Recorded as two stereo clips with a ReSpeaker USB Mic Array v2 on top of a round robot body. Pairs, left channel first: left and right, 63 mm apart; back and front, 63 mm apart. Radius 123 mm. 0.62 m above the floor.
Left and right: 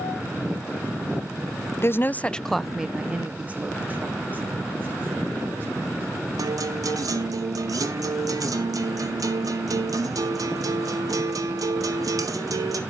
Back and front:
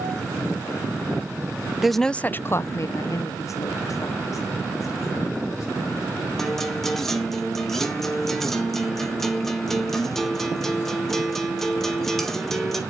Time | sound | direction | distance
1.8 | a woman speaking | 85° left | 0.6 m
6.4 | a guitar | 95° right | 2.5 m